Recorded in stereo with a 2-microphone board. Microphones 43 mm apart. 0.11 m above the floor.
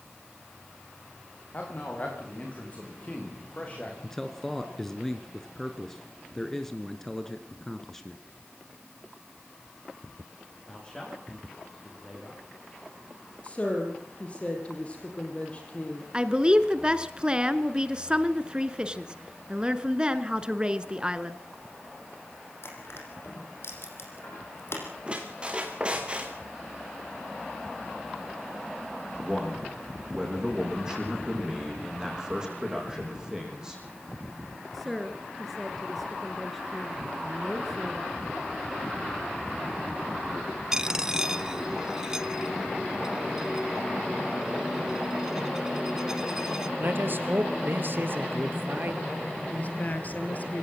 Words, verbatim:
Half an hour after the entrance of the king, fresh act. Until thought is linked with purpose, there is no intelligent accomplishment. Thou shalt, Sir, he said to the circumvented king, I believe the best plan will be to summon the three fishes and learn from them how to raise the island. One, whether the woman should have been made in that first production of things. Sir, he said to the circumvented king, no, sir. Let us hope this is a good fight. These bags must be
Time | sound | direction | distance
1.5 | a man speaking | 40° left (ahead or behind) | 8.5 m
4.0 | a man speaking | 10° left (ahead or behind) | 1.3 m
10.7 | a man speaking | 25° left (ahead or behind) | 8 m
13.4 | a woman speaking | 30° left (ahead or behind) | 4 m
16.1 | a woman speaking | 25° right (ahead or behind) | 1.2 m
22.6 | crushing | 75° left (ahead or behind) | 5.5 m
25.1 | a squeak | 25° right (ahead or behind) | 3.5 m
29.2 | a man speaking | 15° right (ahead or behind) | 6 m
34.7 | a woman speaking | centre (ahead or behind) | 1.7 m
40.7 | a dropped coin | 15° right (ahead or behind) | 0.7 m
46.8 | a man speaking | 55° right (ahead or behind) | 2 m
49.5 | a woman speaking | 40° left (ahead or behind) | 2 m